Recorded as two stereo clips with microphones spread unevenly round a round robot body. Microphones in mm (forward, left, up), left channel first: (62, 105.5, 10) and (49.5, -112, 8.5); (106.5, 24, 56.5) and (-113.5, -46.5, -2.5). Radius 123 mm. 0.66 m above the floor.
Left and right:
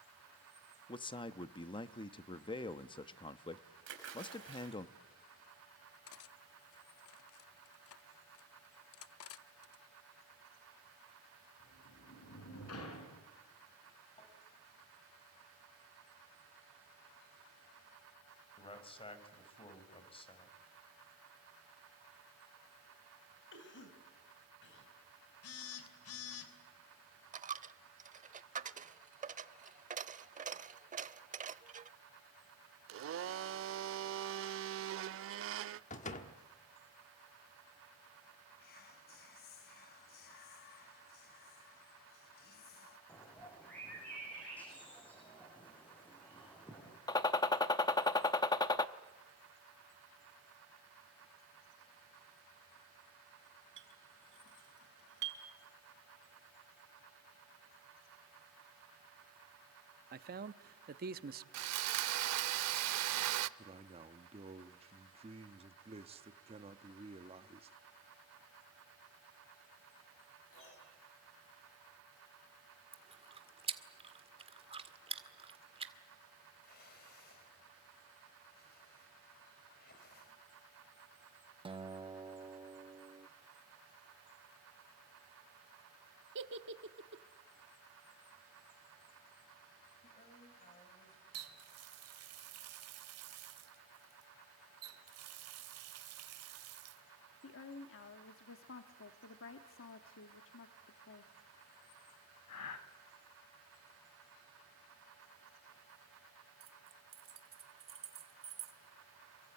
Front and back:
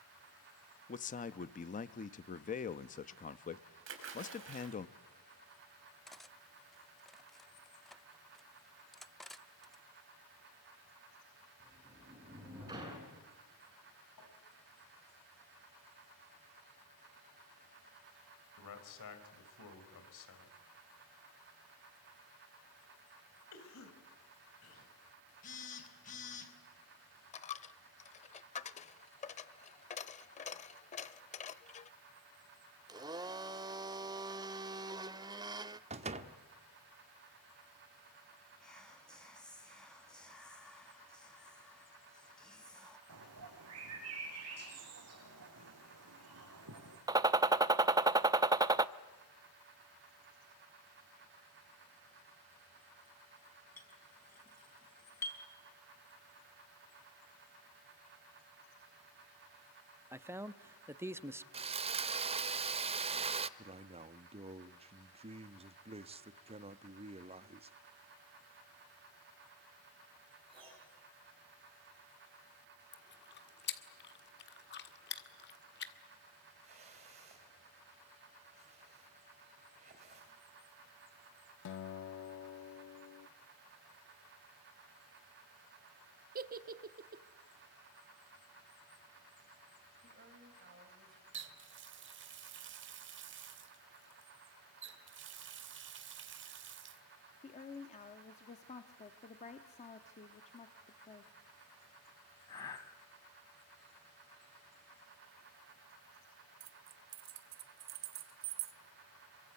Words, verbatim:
What side would be likely to prevail in such conflict must depend on the right side to the floor with the other side. I found that these mis- But I now indulge in dreams of bliss that cannot be realized. The early hour was responsible for the bright solitude which marked the place.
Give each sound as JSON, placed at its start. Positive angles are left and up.
{"t": 0.9, "sound": "a man speaking", "azimuth_deg": 60, "distance_m": 0.8}
{"t": 3.9, "sound": "a splash", "azimuth_deg": -135, "distance_m": 5.5}
{"t": 6.1, "sound": "cutlery clinking", "azimuth_deg": 110, "distance_m": 0.7}
{"t": 11.6, "sound": "a sliding door", "azimuth_deg": 125, "distance_m": 5.0}
{"t": 14.2, "sound": "tapping", "azimuth_deg": 25, "distance_m": 6.0}
{"t": 18.6, "sound": "a man speaking", "azimuth_deg": 20, "distance_m": 4.5}
{"t": 23.5, "sound": "a cough", "azimuth_deg": 55, "distance_m": 4.0}
{"t": 25.4, "sound": "a phone buzzing", "azimuth_deg": 80, "distance_m": 3.0}
{"t": 27.3, "sound": "a dropped coin", "azimuth_deg": -40, "distance_m": 0.8}
{"t": 32.9, "sound": "a blender", "azimuth_deg": -80, "distance_m": 0.5}
{"t": 35.9, "sound": "a door slam", "azimuth_deg": 145, "distance_m": 1.3}
{"t": 38.6, "sound": "whispering", "azimuth_deg": 115, "distance_m": 0.9}
{"t": 43.1, "sound": "a bird", "azimuth_deg": 170, "distance_m": 5.5}
{"t": 47.1, "sound": "a gunshot", "azimuth_deg": 155, "distance_m": 0.6}
{"t": 53.8, "sound": "a clink", "azimuth_deg": -65, "distance_m": 5.0}
{"t": 60.1, "sound": "a man speaking", "azimuth_deg": -105, "distance_m": 0.7}
{"t": 61.5, "sound": "sawing", "azimuth_deg": -95, "distance_m": 0.7}
{"t": 63.6, "sound": "a man speaking", "azimuth_deg": -145, "distance_m": 0.9}
{"t": 70.5, "sound": "a piano", "azimuth_deg": 130, "distance_m": 8.5}
{"t": 72.9, "sound": "chewing", "azimuth_deg": -30, "distance_m": 1.9}
{"t": 76.6, "sound": "a whoosh", "azimuth_deg": 140, "distance_m": 4.0}
{"t": 81.7, "sound": "a guitar", "azimuth_deg": -25, "distance_m": 0.7}
{"t": 86.3, "sound": "a giggle", "azimuth_deg": -125, "distance_m": 1.0}
{"t": 90.0, "sound": "a woman speaking", "azimuth_deg": 150, "distance_m": 4.5}
{"t": 91.3, "sound": "a running tap", "azimuth_deg": -125, "distance_m": 1.8}
{"t": 97.4, "sound": "a woman speaking", "azimuth_deg": 85, "distance_m": 1.1}
{"t": 102.5, "sound": "breathing", "azimuth_deg": 90, "distance_m": 1.5}
{"t": 106.6, "sound": "keys jangling", "azimuth_deg": -160, "distance_m": 1.5}